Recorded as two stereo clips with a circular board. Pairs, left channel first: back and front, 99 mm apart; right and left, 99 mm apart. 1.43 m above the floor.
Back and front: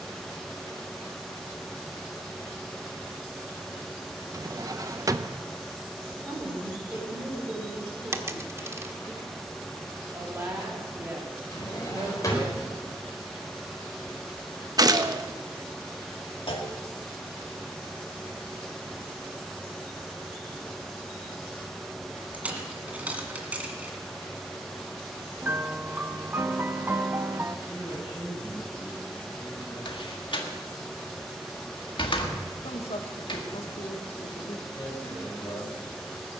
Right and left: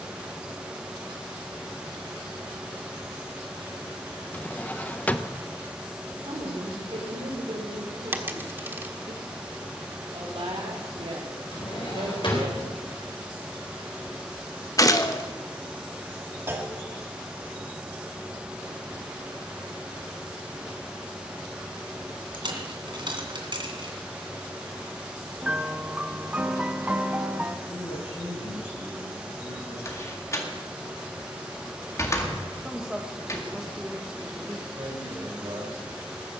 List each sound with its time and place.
4.3 s a drawer: 25° right, 0.6 m
6.2 s a woman speaking: 70° left, 4 m
8.1 s a dropped coin: 35° left, 1.2 m
10.1 s a woman speaking: 65° left, 4 m
11.5 s a drawer: 125° right, 4 m
14.8 s a gunshot: 40° right, 0.9 m
16.5 s a clunk: 155° left, 2 m
22.3 s a dropped coin: 70° left, 2 m
25.4 s a piano: 30° left, 0.7 m
27.7 s a man speaking: 90° right, 8.5 m
29.9 s a door slam: 150° right, 1.8 m
32.6 s a woman speaking: 175° left, 2 m
34.8 s a man speaking: 130° left, 5 m